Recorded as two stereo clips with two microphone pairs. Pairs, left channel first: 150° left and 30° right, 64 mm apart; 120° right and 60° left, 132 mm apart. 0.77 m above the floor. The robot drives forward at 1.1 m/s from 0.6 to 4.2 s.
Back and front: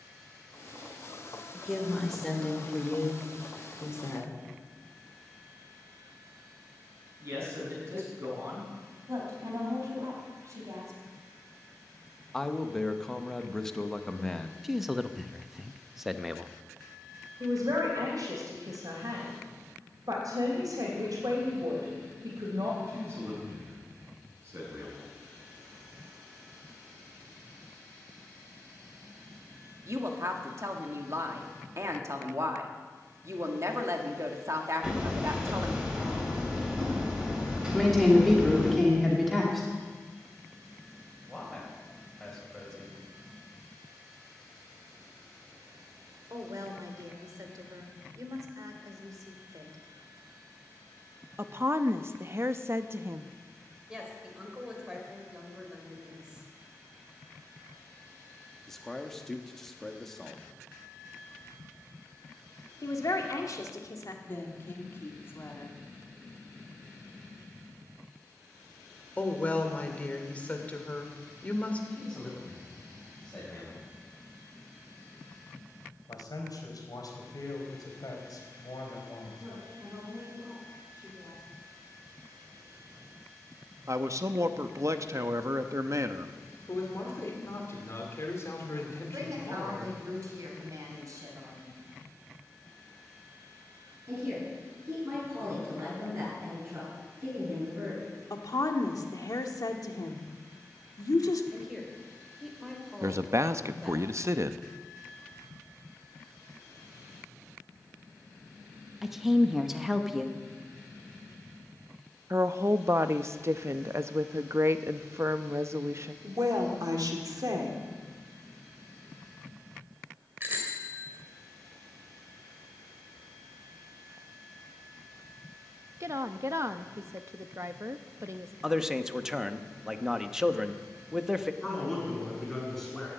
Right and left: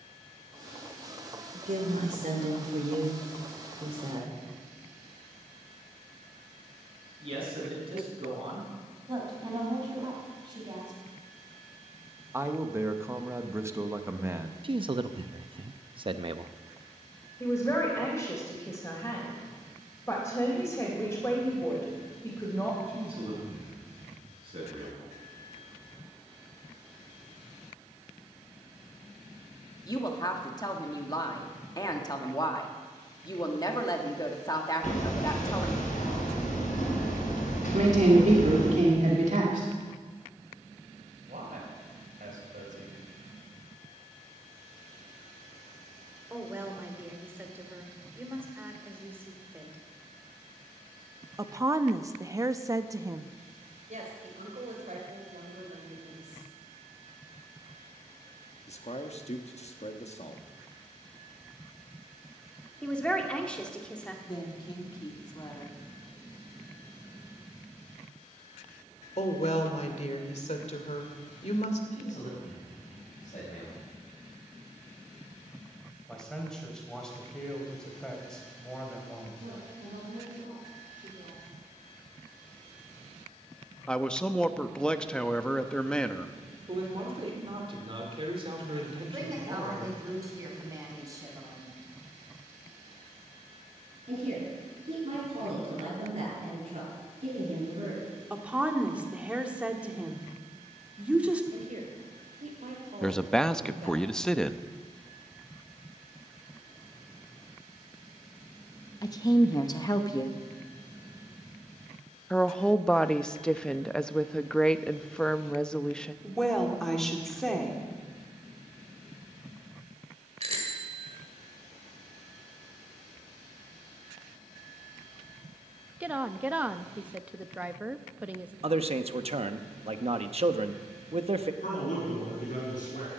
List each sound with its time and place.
1.5 s a woman speaking: 50° left, 3 m; by 4.4 s 115° left, 2.5 m
7.2 s a man speaking: 15° left, 6.5 m
9.1 s a woman speaking: 5° left, 4 m
12.3 s a man speaking: 85° left, 0.8 m
14.6 s a man speaking: 50° left, 0.5 m
17.4 s a man speaking: 45° right, 3 m
22.9 s a man speaking: 15° left, 7.5 m
29.9 s a woman speaking: 65° right, 1.6 m
34.8 s hammering: 110° right, 4 m
37.7 s a man speaking: 60° left, 2.5 m
41.3 s a man speaking: 60° left, 4.5 m
46.3 s a woman speaking: 15° right, 2.5 m
51.4 s a woman speaking: straight ahead, 0.6 m
53.9 s a woman speaking: 45° left, 3.5 m
58.7 s a man speaking: 130° right, 1.3 m
62.8 s a man speaking: 160° left, 2 m
64.2 s a woman speaking: 170° right, 2 m
69.2 s a woman speaking: 145° right, 2 m
71.9 s a man speaking: 135° right, 5 m
76.1 s a man speaking: 155° left, 3.5 m
79.4 s a woman speaking: 40° left, 8 m
83.9 s a man speaking: 40° right, 0.8 m
86.7 s a man speaking: 105° left, 2.5 m
89.1 s a woman speaking: 5° right, 4.5 m
94.1 s a woman speaking: 20° left, 7 m
98.3 s a woman speaking: 140° left, 1.5 m
101.5 s a woman speaking: 50° left, 3.5 m
103.0 s a man speaking: 40° right, 0.5 m
109.0 s a woman speaking: 115° right, 0.9 m
112.3 s a woman speaking: 40° right, 0.5 m
116.2 s a woman speaking: 35° right, 2 m
120.4 s a bicycle bell: 25° left, 2.5 m
126.0 s a woman speaking: 15° right, 0.6 m
128.6 s a man speaking: 45° left, 0.7 m
131.6 s a man speaking: 130° right, 7 m